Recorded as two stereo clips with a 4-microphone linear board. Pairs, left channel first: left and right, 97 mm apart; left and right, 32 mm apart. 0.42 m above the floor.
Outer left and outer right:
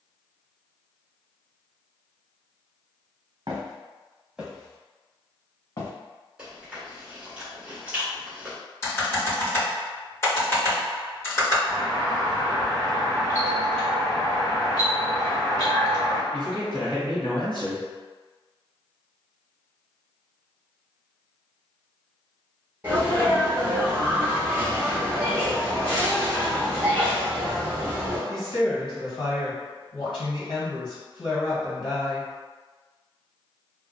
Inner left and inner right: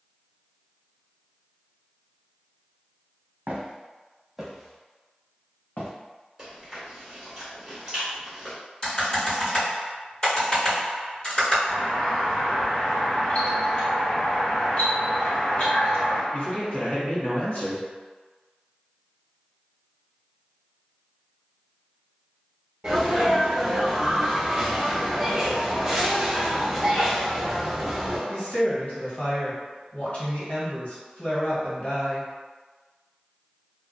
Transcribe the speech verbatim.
You forget that I had made no answer. He stared into the fire, watching the embers flare up and die.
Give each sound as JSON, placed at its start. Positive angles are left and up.
{"t": 3.5, "sound": "footsteps", "side_deg": -50, "distance_m": 0.9}
{"t": 6.4, "sound": "chewing", "side_deg": -15, "distance_m": 1.5}
{"t": 8.8, "sound": "typing on a keyboard", "side_deg": 30, "distance_m": 1.6}
{"t": 11.7, "sound": "a doorbell", "side_deg": 35, "distance_m": 1.5}
{"t": 16.3, "sound": "a man speaking", "side_deg": 55, "distance_m": 1.6}
{"t": 22.8, "sound": "a sneeze", "side_deg": -20, "distance_m": 0.9}
{"t": 28.3, "sound": "a woman speaking", "side_deg": 55, "distance_m": 1.6}